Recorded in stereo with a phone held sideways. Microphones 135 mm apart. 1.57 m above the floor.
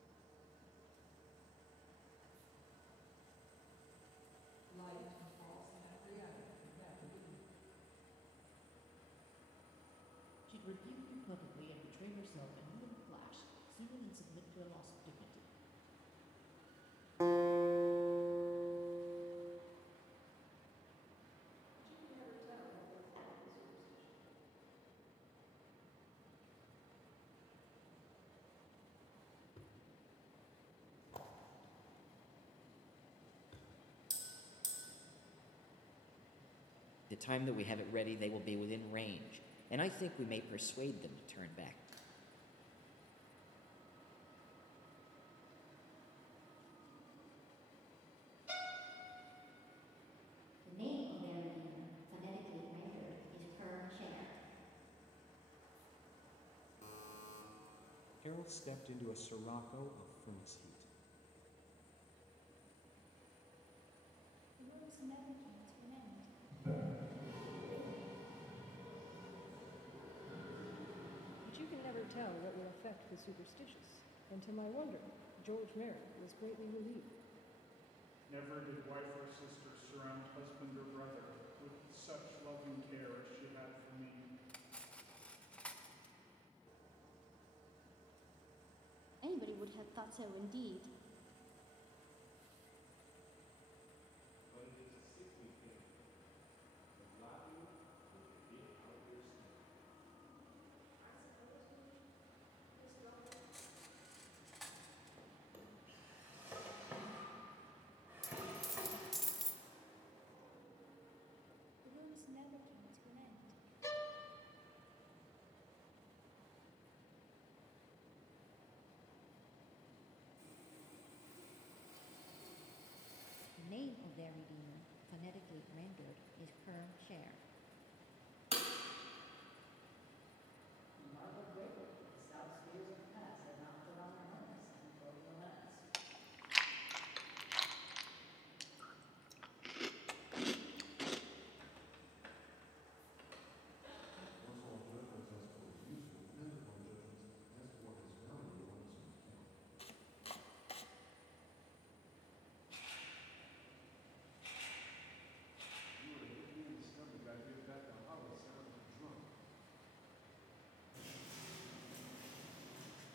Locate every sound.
4.7 s a woman speaking: 45° left (ahead or behind), 5.5 m; by 7.5 s 35° left (ahead or behind), 6.5 m
10.5 s a woman speaking: 45° left (ahead or behind), 1.2 m
17.2 s a guitar: 25° right (ahead or behind), 1.2 m
21.8 s a woman speaking: 70° right (ahead or behind), 4.5 m
23.2 s tapping: 50° right (ahead or behind), 3.5 m
29.6 s a thud: 45° left (ahead or behind), 1.8 m
34.1 s a bell: 35° right (ahead or behind), 2 m
37.1 s a man speaking: 75° left (ahead or behind), 0.5 m
41.9 s crushing: 30° right (ahead or behind), 1.5 m
48.5 s a violin: 10° right (ahead or behind), 1.7 m
50.6 s a woman speaking: 65° right (ahead or behind), 3.5 m
56.8 s a buzzer: 60° left (ahead or behind), 1.9 m
58.2 s a man speaking: 55° left (ahead or behind), 0.7 m
64.6 s a woman speaking: 75° right (ahead or behind), 2.5 m
66.5 s a toilet flushing: 30° right (ahead or behind), 6.5 m
71.5 s a woman speaking: 65° left (ahead or behind), 0.7 m
78.3 s a man speaking: 45° right (ahead or behind), 3.5 m
84.5 s cutlery clinking: 10° left (ahead or behind), 0.8 m
89.2 s a woman speaking: 30° right (ahead or behind), 0.7 m
94.5 s a man speaking: 50° left (ahead or behind), 3.5 m
101.0 s a woman speaking: 75° right (ahead or behind), 6.5 m
103.3 s cutlery clinking: centre (ahead or behind), 1.3 m
105.2 s a drawer: 15° right (ahead or behind), 3 m
108.2 s a dropped coin: centre (ahead or behind), 0.9 m
111.8 s a woman speaking: 85° right, 1.2 m
113.8 s a violin: 20° left (ahead or behind), 0.8 m
120.4 s sawing: 25° right (ahead or behind), 1.9 m
123.6 s a woman speaking: 75° left (ahead or behind), 0.5 m
128.5 s breaking glass: 50° right (ahead or behind), 2.5 m
131.0 s a man speaking: 10° left (ahead or behind), 3.5 m
135.9 s chewing: centre (ahead or behind), 0.6 m
141.6 s a squeak: 15° right (ahead or behind), 2 m
144.4 s a man speaking: 5° right (ahead or behind), 5 m
149.8 s chopping: 50° left (ahead or behind), 0.6 m
152.7 s a camera shutter: 35° left (ahead or behind), 7 m
155.9 s a man speaking: 35° right (ahead or behind), 3.5 m
160.9 s footsteps: 20° right (ahead or behind), 5.5 m; by 163.1 s 5° right (ahead or behind), 4 m